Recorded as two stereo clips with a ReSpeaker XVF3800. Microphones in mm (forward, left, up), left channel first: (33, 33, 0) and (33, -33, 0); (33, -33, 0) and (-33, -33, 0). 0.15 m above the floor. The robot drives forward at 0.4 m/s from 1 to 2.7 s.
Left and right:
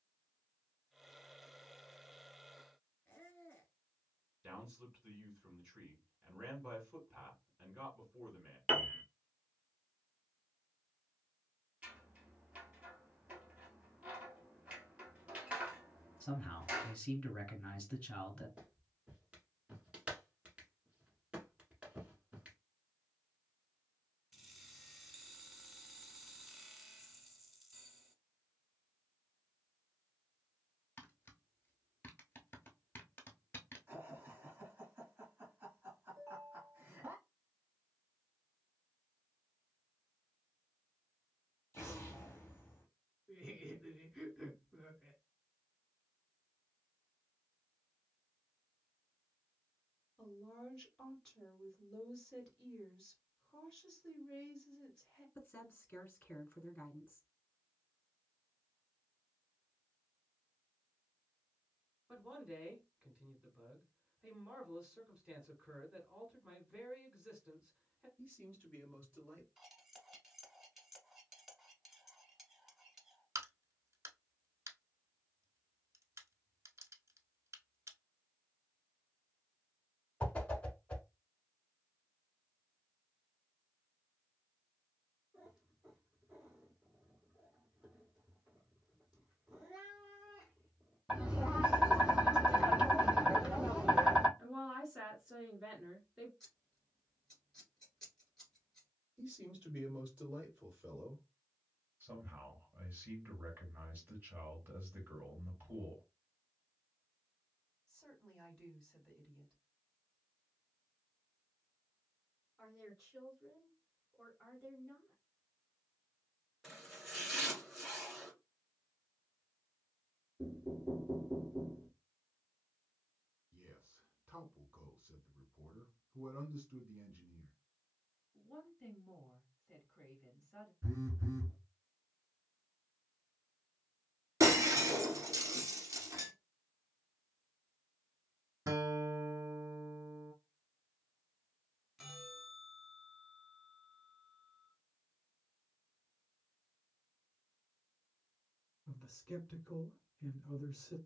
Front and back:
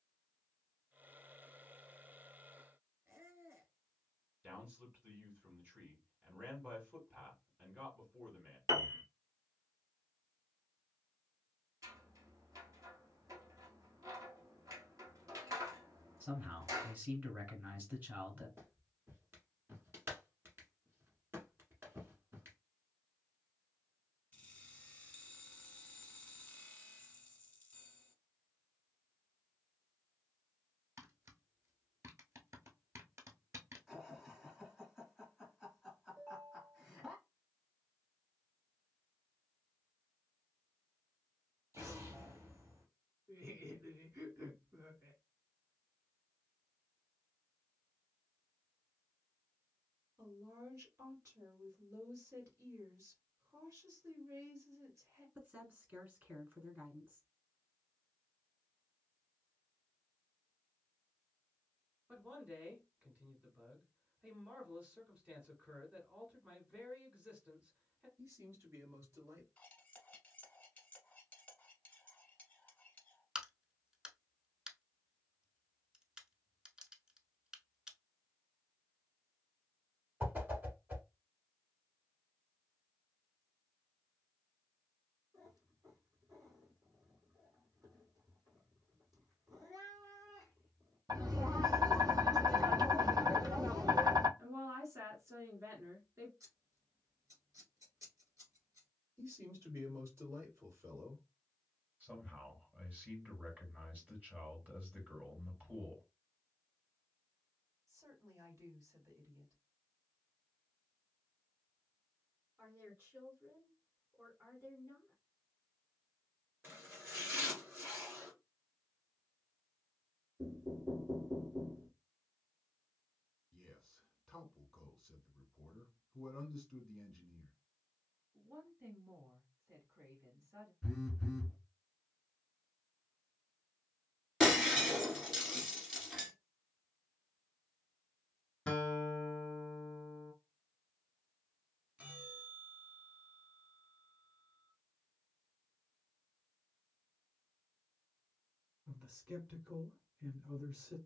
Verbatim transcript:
Down slipped the youth from the tree, and ran by a footpath, and got before the man. Somehow, they seemed to recognize the child that A large otter with low-set ears cautiously raises its head. But Zeb scarce cared for their guidance. But one day, continued the bug, a marvelous circumstance occurred that altered my very existence. And he seems to be a most delightful. And while I sat studying Ventnor, they... He seems to be a most delightful fellow. Somehow, I seem to recognize the child as the girl in the pool. Certainly I do, said the idiot. Are there children, or are there not? Yes, Taupoko, said the reporter, who had understood the engineer. One thing more, said Craven suddenly. Of the skeptical and other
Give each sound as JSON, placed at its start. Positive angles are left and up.
{"t": 3.0, "sound": "a squeak", "azimuth_deg": 145, "distance_m": 1.1}
{"t": 4.4, "sound": "a man speaking", "azimuth_deg": -160, "distance_m": 1.7}
{"t": 8.7, "sound": "a piano", "azimuth_deg": 160, "distance_m": 0.8}
{"t": 11.8, "sound": "scissors", "azimuth_deg": -155, "distance_m": 1.1}
{"t": 16.2, "sound": "a man speaking", "azimuth_deg": 145, "distance_m": 1.2}
{"t": 18.6, "sound": "a clap", "azimuth_deg": -155, "distance_m": 1.2}
{"t": 24.3, "sound": "keys jangling", "azimuth_deg": 5, "distance_m": 0.7}
{"t": 31.0, "sound": "tapping", "azimuth_deg": 145, "distance_m": 0.7}
{"t": 33.9, "sound": "laughter", "azimuth_deg": -105, "distance_m": 1.3}
{"t": 36.2, "sound": "a ringtone", "azimuth_deg": 175, "distance_m": 1.5}
{"t": 41.7, "sound": "an explosion", "azimuth_deg": 140, "distance_m": 1.1}
{"t": 43.3, "sound": "laughter", "azimuth_deg": -165, "distance_m": 1.6}
{"t": 50.2, "sound": "a woman speaking", "azimuth_deg": 170, "distance_m": 2.0}
{"t": 55.4, "sound": "a woman speaking", "azimuth_deg": 135, "distance_m": 1.5}
{"t": 62.1, "sound": "a man speaking", "azimuth_deg": -150, "distance_m": 1.3}
{"t": 68.2, "sound": "a man speaking", "azimuth_deg": 160, "distance_m": 2.5}
{"t": 69.6, "sound": "cutlery clinking", "azimuth_deg": 0, "distance_m": 0.8}
{"t": 73.3, "sound": "a crack", "azimuth_deg": -105, "distance_m": 0.7}
{"t": 80.2, "sound": "a whoosh", "azimuth_deg": 145, "distance_m": 0.8}
{"t": 85.3, "sound": "a cat meowing", "azimuth_deg": -170, "distance_m": 1.9}
{"t": 91.1, "sound": "tapping", "azimuth_deg": -165, "distance_m": 0.8}
{"t": 94.4, "sound": "a woman speaking", "azimuth_deg": -160, "distance_m": 1.4}
{"t": 96.4, "sound": "scissors", "azimuth_deg": 170, "distance_m": 1.6}
{"t": 99.2, "sound": "a man speaking", "azimuth_deg": -160, "distance_m": 1.9}
{"t": 102.0, "sound": "a man speaking", "azimuth_deg": -130, "distance_m": 1.9}
{"t": 107.9, "sound": "a woman speaking", "azimuth_deg": 170, "distance_m": 2.0}
{"t": 112.6, "sound": "a woman speaking", "azimuth_deg": -175, "distance_m": 1.5}
{"t": 116.6, "sound": "chopping", "azimuth_deg": -165, "distance_m": 1.7}
{"t": 120.4, "sound": "knocking", "azimuth_deg": -160, "distance_m": 1.4}
{"t": 123.5, "sound": "a man speaking", "azimuth_deg": -85, "distance_m": 1.2}
{"t": 128.3, "sound": "a woman speaking", "azimuth_deg": 160, "distance_m": 1.7}
{"t": 130.8, "sound": "a phone buzzing", "azimuth_deg": -90, "distance_m": 1.3}
{"t": 134.4, "sound": "breaking glass", "azimuth_deg": -100, "distance_m": 1.3}
{"t": 138.7, "sound": "a guitar", "azimuth_deg": -70, "distance_m": 0.6}
{"t": 142.0, "sound": "a bell", "azimuth_deg": -175, "distance_m": 0.9}
{"t": 148.9, "sound": "a man speaking", "azimuth_deg": 165, "distance_m": 1.2}